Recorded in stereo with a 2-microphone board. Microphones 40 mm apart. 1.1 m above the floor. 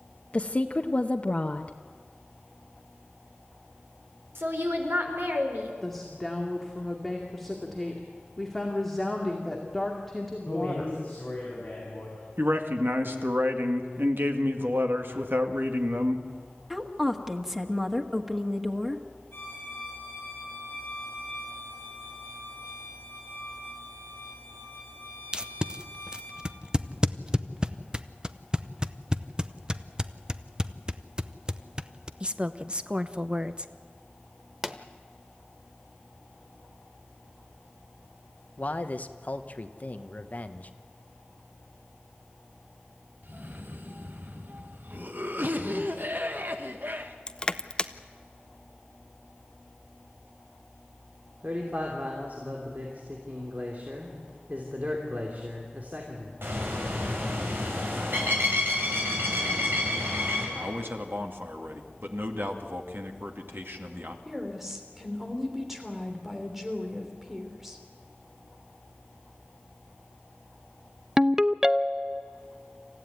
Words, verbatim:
The secret was abroad. So you would not marry me? Thus downward from a bank precipitate, we found resounding that dark-tinted water. The story of the bad boy. He recognized the writing and gave me the letters without reading them. How often, said Mother, opening the door. He spoke in scornful words. Why this paltry thing, revenge? Thirty-five miles above the Big Stikine Glacier is the Dirt Glacier, the second. I always had a bonfire ready, but no doubt the volcanic reputation of the island. Pyrrhus can only be tried by a jury of peers.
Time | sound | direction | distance
0.3 | a woman speaking | 35° left (ahead or behind) | 0.7 m
4.3 | a woman speaking | 85° right | 4 m
5.8 | a woman speaking | 5° left (ahead or behind) | 2.5 m
10.4 | a man speaking | 35° left (ahead or behind) | 7.5 m
12.4 | a man speaking | 65° right (ahead or behind) | 1.9 m
16.7 | a woman speaking | 10° right (ahead or behind) | 1.5 m
19.3 | a violin | 60° left (ahead or behind) | 8 m
25.3 | tape being pulled | 20° right (ahead or behind) | 0.7 m
32.2 | a woman speaking | 25° right (ahead or behind) | 0.9 m
34.6 | a pop | 10° right (ahead or behind) | 1.0 m
38.6 | a man speaking | 45° left (ahead or behind) | 1.2 m
43.2 | a cough | 55° right (ahead or behind) | 1.3 m
47.3 | crushing | 25° left (ahead or behind) | 0.7 m
51.4 | a man speaking | 40° right (ahead or behind) | 3 m
56.4 | a bird | 70° right (ahead or behind) | 6 m
60.6 | a man speaking | 70° right (ahead or behind) | 2.5 m
64.2 | a woman speaking | 5° right (ahead or behind) | 3 m
71.2 | a ringtone | 10° right (ahead or behind) | 0.5 m